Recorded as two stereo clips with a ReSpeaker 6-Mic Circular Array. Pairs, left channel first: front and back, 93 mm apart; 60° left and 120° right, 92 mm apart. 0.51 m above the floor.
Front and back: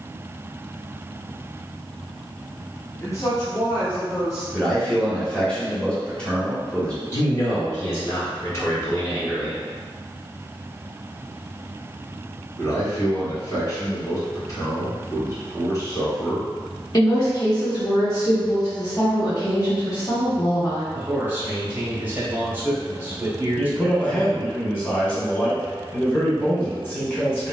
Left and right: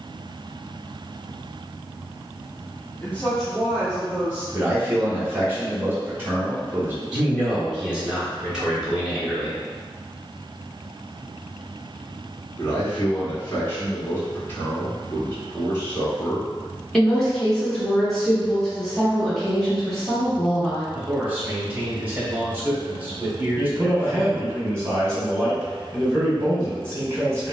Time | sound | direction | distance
3.0 | a woman speaking | 20° left | 0.8 m
4.5 | a man speaking | 70° right | 1.0 m
7.1 | a man speaking | 40° right | 1.3 m
12.6 | a man speaking | 10° left | 1.4 m
16.9 | a woman speaking | 25° right | 0.9 m
20.9 | a man speaking | 155° right | 1.0 m
23.6 | a man speaking | 65° right | 1.4 m